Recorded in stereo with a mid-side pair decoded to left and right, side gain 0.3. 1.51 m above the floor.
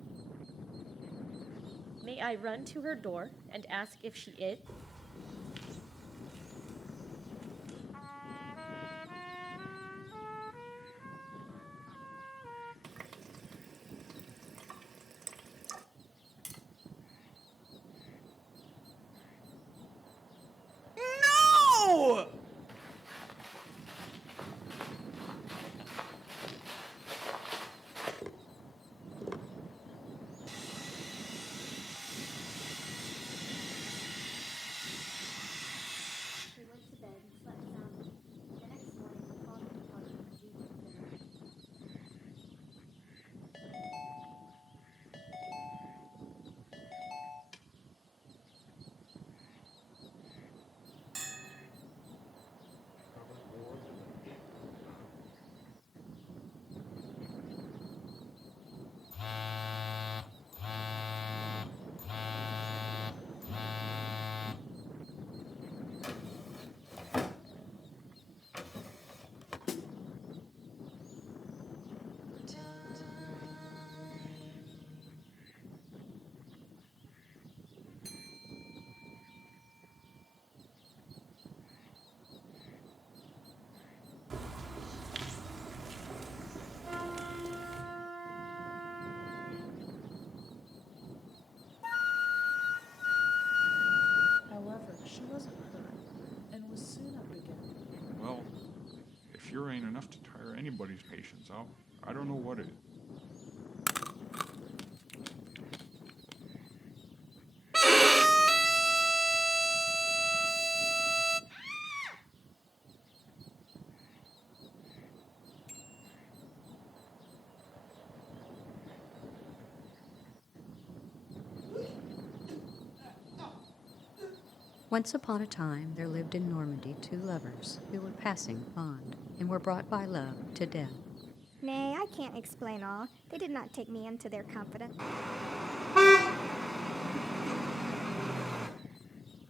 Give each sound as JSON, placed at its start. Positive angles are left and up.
{"t": 2.0, "sound": "a woman speaking", "azimuth_deg": -55, "distance_m": 1.0}
{"t": 4.7, "sound": "a bird", "azimuth_deg": -35, "distance_m": 5.0}
{"t": 7.9, "sound": "a trumpet", "azimuth_deg": 5, "distance_m": 1.7}
{"t": 12.8, "sound": "a running tap", "azimuth_deg": -65, "distance_m": 1.5}
{"t": 16.4, "sound": "tapping", "azimuth_deg": -15, "distance_m": 3.0}
{"t": 21.0, "sound": "a shout", "azimuth_deg": -40, "distance_m": 1.7}
{"t": 22.7, "sound": "footsteps", "azimuth_deg": -20, "distance_m": 7.0}
{"t": 28.2, "sound": "tapping", "azimuth_deg": -10, "distance_m": 4.5}
{"t": 30.5, "sound": "sawing", "azimuth_deg": -30, "distance_m": 7.5}
{"t": 36.5, "sound": "a woman speaking", "azimuth_deg": -25, "distance_m": 3.5}
{"t": 43.5, "sound": "a ringtone", "azimuth_deg": 40, "distance_m": 3.5}
{"t": 47.5, "sound": "a snare drum", "azimuth_deg": 30, "distance_m": 2.0}
{"t": 51.1, "sound": "a bell", "azimuth_deg": -50, "distance_m": 5.5}
{"t": 53.0, "sound": "a man speaking", "azimuth_deg": 65, "distance_m": 4.0}
{"t": 59.1, "sound": "a phone buzzing", "azimuth_deg": 50, "distance_m": 1.3}
{"t": 66.0, "sound": "a drawer", "azimuth_deg": 10, "distance_m": 3.5}
{"t": 69.7, "sound": "a snare drum", "azimuth_deg": 65, "distance_m": 1.5}
{"t": 72.5, "sound": "singing", "azimuth_deg": -25, "distance_m": 4.0}
{"t": 78.0, "sound": "a bell", "azimuth_deg": -25, "distance_m": 7.0}
{"t": 84.3, "sound": "a bird", "azimuth_deg": -60, "distance_m": 4.5}
{"t": 86.8, "sound": "a flute", "azimuth_deg": -50, "distance_m": 10.0}
{"t": 91.8, "sound": "a flute", "azimuth_deg": 65, "distance_m": 1.4}
{"t": 94.5, "sound": "a woman speaking", "azimuth_deg": 40, "distance_m": 3.5}
{"t": 98.2, "sound": "a man speaking", "azimuth_deg": -50, "distance_m": 1.6}
{"t": 103.9, "sound": "chewing", "azimuth_deg": -5, "distance_m": 0.9}
{"t": 107.7, "sound": "a violin", "azimuth_deg": -15, "distance_m": 1.0}
{"t": 111.5, "sound": "a scream", "azimuth_deg": -5, "distance_m": 1.7}
{"t": 115.7, "sound": "a bicycle bell", "azimuth_deg": 0, "distance_m": 7.5}
{"t": 121.7, "sound": "a shout", "azimuth_deg": -60, "distance_m": 9.5}
{"t": 124.9, "sound": "a woman speaking", "azimuth_deg": 55, "distance_m": 0.8}
{"t": 131.6, "sound": "a woman speaking", "azimuth_deg": -45, "distance_m": 0.7}
{"t": 135.0, "sound": "a car horn", "azimuth_deg": -20, "distance_m": 7.0}